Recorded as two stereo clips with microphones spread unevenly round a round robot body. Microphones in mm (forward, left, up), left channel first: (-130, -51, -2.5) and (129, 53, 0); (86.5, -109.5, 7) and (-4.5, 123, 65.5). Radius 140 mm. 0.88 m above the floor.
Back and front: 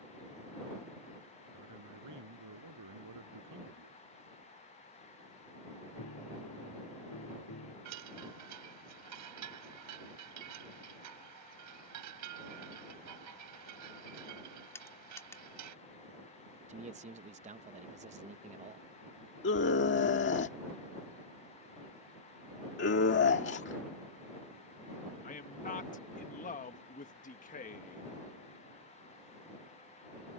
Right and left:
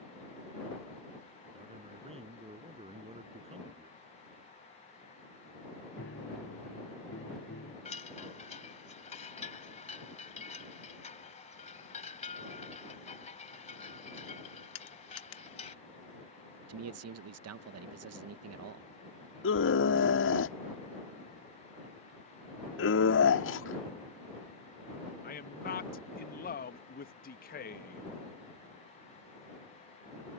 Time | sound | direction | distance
1.5 | a man speaking | 45° left | ?
6.0 | a piano | 120° right | ?
7.8 | a chime | 5° right | ?
14.8 | crushing | 80° right | ?
16.7 | a man speaking | 85° left | ?
19.4 | a scream | 105° right | ?
25.2 | a man speaking | 100° right | ?